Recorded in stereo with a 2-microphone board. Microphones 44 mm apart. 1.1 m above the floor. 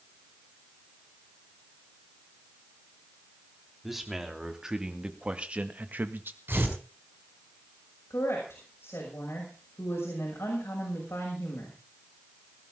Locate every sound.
3.8 s a man speaking: 5° right (ahead or behind), 3 m; by 6.4 s 55° right (ahead or behind), 1.5 m
6.5 s tearing paper: 60° right (ahead or behind), 6 m
8.1 s a woman speaking: 85° left, 6.5 m